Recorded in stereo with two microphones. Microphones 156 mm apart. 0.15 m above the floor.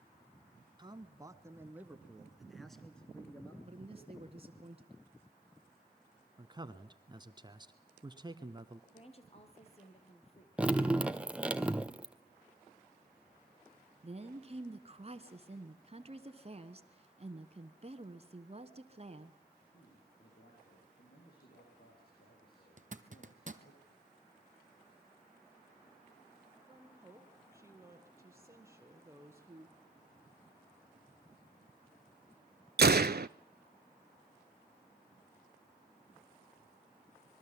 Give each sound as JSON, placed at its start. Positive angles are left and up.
{"t": 0.8, "sound": "a man speaking", "side_deg": -30, "distance_m": 1.1}
{"t": 3.7, "sound": "a man speaking", "side_deg": -35, "distance_m": 1.6}
{"t": 6.4, "sound": "a man speaking", "side_deg": -25, "distance_m": 1.2}
{"t": 8.9, "sound": "a woman speaking", "side_deg": 40, "distance_m": 3.5}
{"t": 10.6, "sound": "dripping", "side_deg": -5, "distance_m": 0.9}
{"t": 14.0, "sound": "a woman speaking", "side_deg": -40, "distance_m": 1.4}
{"t": 19.7, "sound": "a man speaking", "side_deg": 70, "distance_m": 7.0}
{"t": 22.8, "sound": "a zipper", "side_deg": -50, "distance_m": 1.0}
{"t": 26.7, "sound": "a woman speaking", "side_deg": -15, "distance_m": 3.5}
{"t": 32.8, "sound": "a gunshot", "side_deg": -75, "distance_m": 0.5}